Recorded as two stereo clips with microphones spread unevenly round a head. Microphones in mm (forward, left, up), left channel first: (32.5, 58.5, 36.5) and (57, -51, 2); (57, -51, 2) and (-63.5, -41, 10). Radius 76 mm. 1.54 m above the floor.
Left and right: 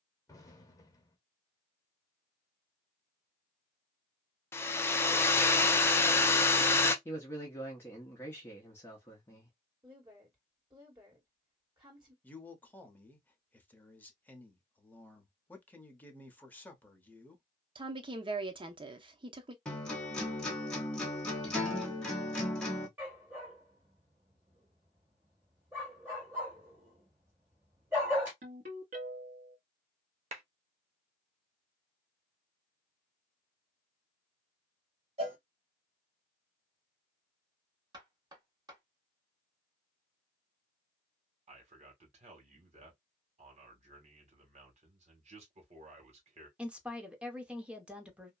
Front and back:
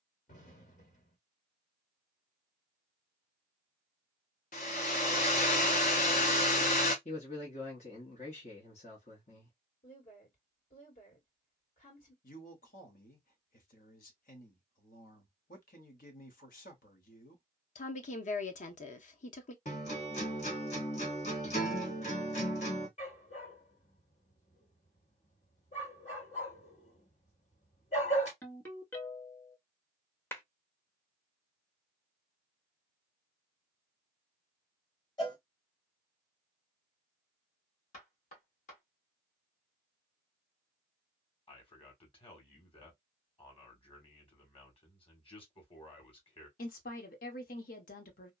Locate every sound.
0.3 s an explosion: 40° left, 1.1 m
4.5 s a hair dryer: 40° left, 0.5 m
7.0 s a man speaking: 40° left, 0.8 m
9.8 s a woman speaking: 15° right, 1.7 m
12.2 s a man speaking: 25° left, 0.9 m
17.8 s a woman speaking: 25° right, 0.7 m
19.6 s a guitar: 35° left, 1.0 m
23.0 s a dog barking: 5° left, 1.8 m
28.4 s a ringtone: 70° right, 1.5 m
30.3 s a clap: 65° right, 0.7 m
35.2 s a cowbell: 45° right, 1.5 m
37.9 s knocking: 20° right, 1.4 m
41.5 s a man speaking: 50° right, 1.5 m
46.6 s a woman speaking: 5° left, 0.9 m